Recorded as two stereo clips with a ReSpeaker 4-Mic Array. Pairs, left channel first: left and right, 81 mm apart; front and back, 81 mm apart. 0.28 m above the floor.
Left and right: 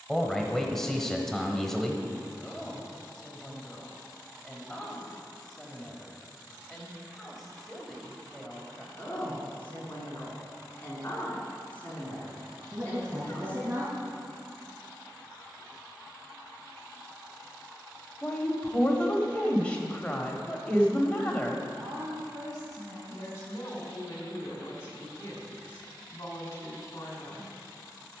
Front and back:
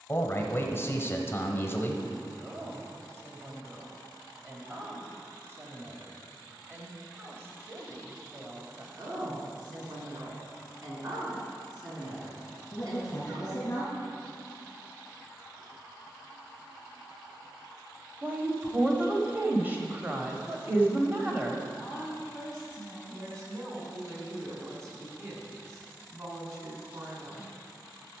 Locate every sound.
0.1 s a man speaking: 5° left, 1.0 m
2.4 s a woman speaking: 175° left, 1.7 m
9.0 s a woman speaking: 155° left, 2.5 m
12.7 s a woman speaking: 40° right, 2 m
18.2 s a woman speaking: 145° left, 1.2 m
21.8 s a woman speaking: 95° right, 1.5 m
23.1 s a woman speaking: 140° left, 2.5 m